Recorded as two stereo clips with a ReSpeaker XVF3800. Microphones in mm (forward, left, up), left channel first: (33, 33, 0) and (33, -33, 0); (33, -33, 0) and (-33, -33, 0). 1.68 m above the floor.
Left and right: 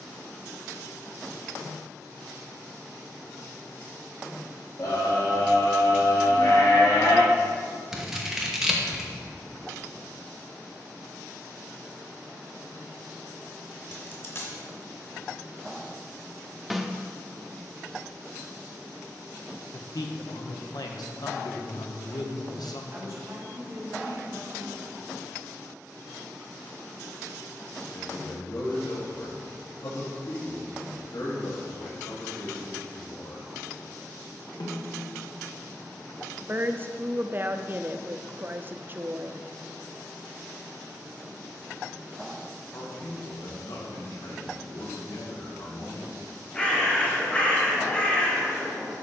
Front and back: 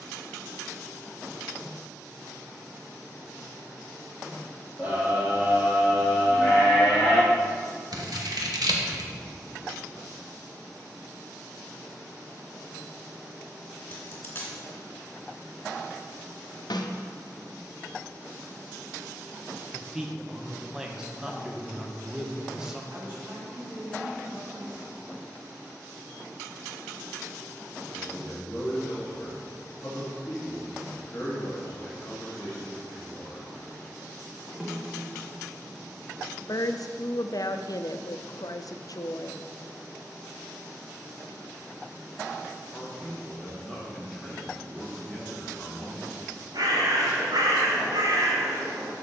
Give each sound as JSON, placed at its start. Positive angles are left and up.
{"t": 4.8, "sound": "a scream", "azimuth_deg": 105, "distance_m": 3.5}
{"t": 7.9, "sound": "scissors", "azimuth_deg": -170, "distance_m": 1.3}
{"t": 13.9, "sound": "a dropped coin", "azimuth_deg": 55, "distance_m": 2.5}
{"t": 16.7, "sound": "a snare drum", "azimuth_deg": 0, "distance_m": 0.8}
{"t": 19.7, "sound": "a man speaking", "azimuth_deg": 100, "distance_m": 1.2}
{"t": 22.9, "sound": "a man speaking", "azimuth_deg": -120, "distance_m": 3.5}
{"t": 27.9, "sound": "a man speaking", "azimuth_deg": 50, "distance_m": 3.5}
{"t": 34.6, "sound": "a snare drum", "azimuth_deg": 95, "distance_m": 1.9}
{"t": 36.4, "sound": "a woman speaking", "azimuth_deg": -30, "distance_m": 0.5}
{"t": 42.7, "sound": "a man speaking", "azimuth_deg": 85, "distance_m": 2.5}
{"t": 46.5, "sound": "a bird", "azimuth_deg": 165, "distance_m": 2.0}